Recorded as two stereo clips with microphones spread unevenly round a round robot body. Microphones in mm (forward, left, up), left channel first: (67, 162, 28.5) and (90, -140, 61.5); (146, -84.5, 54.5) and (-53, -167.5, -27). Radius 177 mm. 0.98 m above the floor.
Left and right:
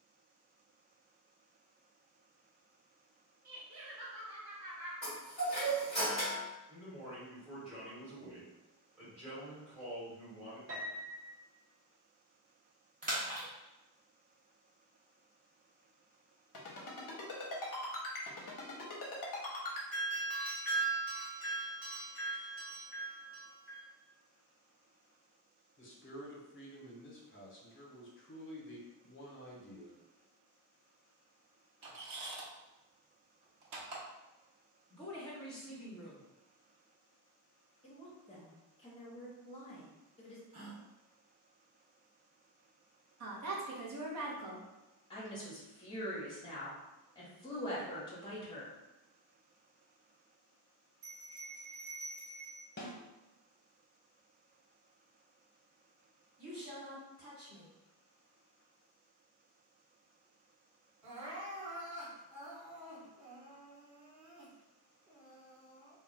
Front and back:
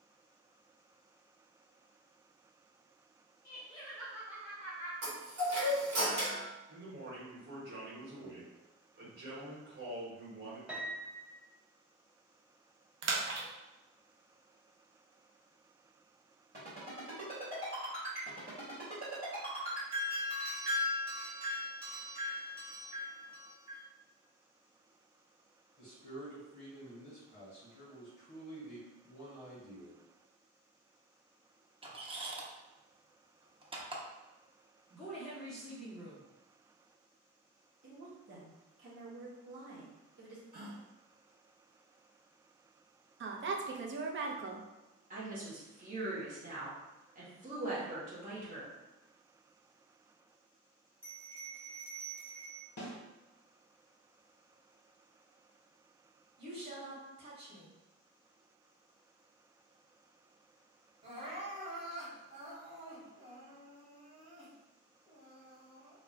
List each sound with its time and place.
3.5 s laughter: 35° right, 0.7 m; by 4.9 s 105° right, 1.4 m
5.0 s a chime: 175° right, 1.0 m
6.7 s a man speaking: 175° right, 1.1 m
10.7 s a piano: 115° right, 0.8 m
13.0 s a splash: 155° right, 0.5 m
16.5 s a ringtone: 135° left, 0.6 m
19.9 s a doorbell: 175° right, 0.8 m
25.8 s a man speaking: 100° left, 0.8 m
31.8 s a squeak: 80° right, 0.7 m
34.9 s a woman speaking: 165° left, 0.8 m
37.8 s a woman speaking: 165° left, 0.6 m
40.5 s a gasp: 95° right, 1.0 m
43.2 s a woman speaking: 130° right, 0.6 m
45.1 s a woman speaking: 165° left, 0.7 m
51.0 s a bell: 105° right, 1.6 m
52.8 s a snare drum: 50° left, 0.7 m
56.4 s a woman speaking: 110° right, 1.5 m
61.0 s crying: 110° right, 1.5 m